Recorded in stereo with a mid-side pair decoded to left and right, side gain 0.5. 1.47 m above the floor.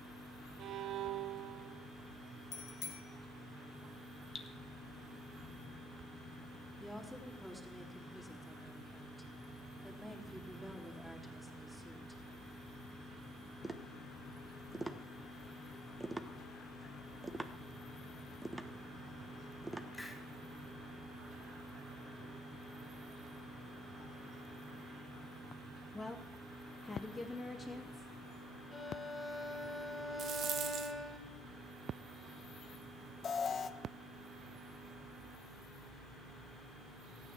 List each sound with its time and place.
0.6 s a violin: 60° right, 0.7 m
2.5 s a bicycle bell: 60° left, 3 m
4.3 s dripping: 40° left, 1.3 m
6.8 s a woman speaking: 5° left, 3 m
13.6 s tapping: 15° right, 1.2 m
19.9 s a hiss: 15° left, 4 m
25.9 s a woman speaking: 20° left, 1.1 m
28.7 s a violin: 15° left, 3.5 m
30.2 s a rattle: 55° right, 1.0 m
33.2 s an alarm: 45° left, 0.8 m